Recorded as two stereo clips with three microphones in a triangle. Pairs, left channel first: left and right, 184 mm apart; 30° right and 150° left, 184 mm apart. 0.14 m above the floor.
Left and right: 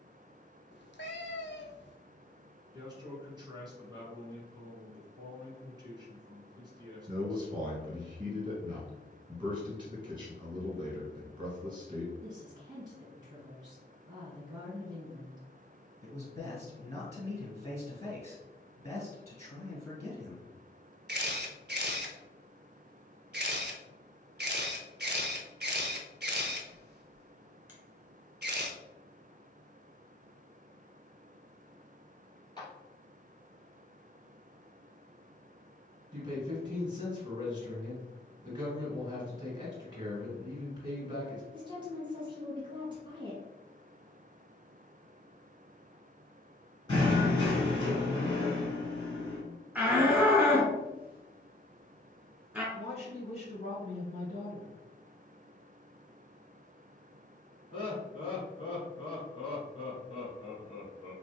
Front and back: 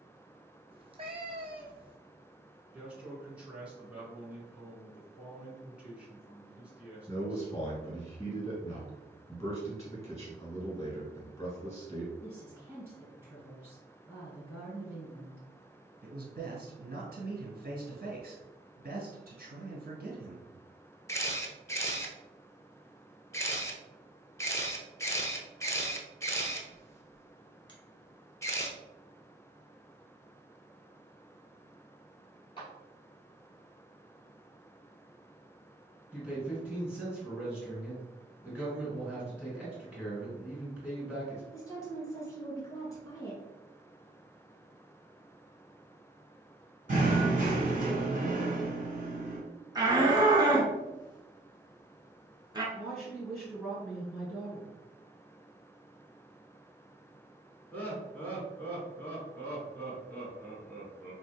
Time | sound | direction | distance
0.7 | a cat meowing | 95° left | 0.7 m
2.7 | a man speaking | 130° right | 1.2 m
7.1 | a man speaking | 75° right | 1.3 m
12.2 | a woman speaking | 140° right | 1.9 m
16.0 | a man speaking | 160° left | 1.7 m
21.1 | a camera shutter | 105° right | 0.6 m
27.7 | a finger snap | 30° right | 1.5 m
32.6 | a clap | 30° left | 1.7 m
36.1 | a man speaking | 135° right | 1.8 m
41.5 | a woman speaking | 75° right | 1.3 m
46.9 | knocking | 145° left | 1.6 m
49.8 | a shout | 165° right | 1.4 m
52.7 | a woman speaking | 60° left | 1.9 m
57.7 | laughter | 45° left | 1.6 m